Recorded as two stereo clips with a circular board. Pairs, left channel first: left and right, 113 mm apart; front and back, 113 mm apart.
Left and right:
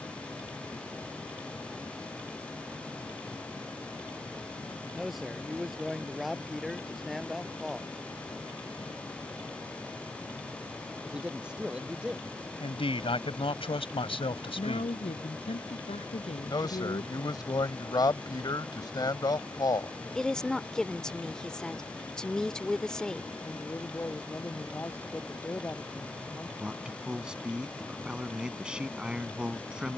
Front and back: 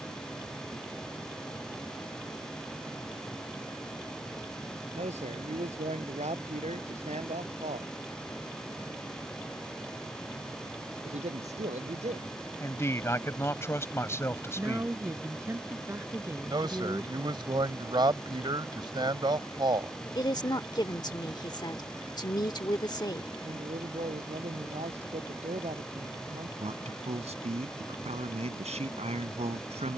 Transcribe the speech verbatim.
No, sir. He was going to rob Peter to stand on Paul. If he didn't steal it, he did. Indeed, I could not trust myself to speak. Now you can perfectly No, sir. He was going to rob Peter to stand off Paul. It is not given to me, he said, to meet with the saved. When the little boy was letting his wife take the bird out of Peter's mouth, brought to full speed, the propeller made the sheet iron hull tremble.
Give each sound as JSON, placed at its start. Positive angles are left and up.
{"t": 4.9, "sound": "a man speaking", "azimuth_deg": 180}
{"t": 11.1, "sound": "a man speaking", "azimuth_deg": -170}
{"t": 12.6, "sound": "a man speaking", "azimuth_deg": 65}
{"t": 14.6, "sound": "a woman speaking", "azimuth_deg": 110}
{"t": 16.5, "sound": "a man speaking", "azimuth_deg": 140}
{"t": 20.1, "sound": "a woman speaking", "azimuth_deg": 10}
{"t": 23.4, "sound": "a woman speaking", "azimuth_deg": 160}
{"t": 26.6, "sound": "a man speaking", "azimuth_deg": -170}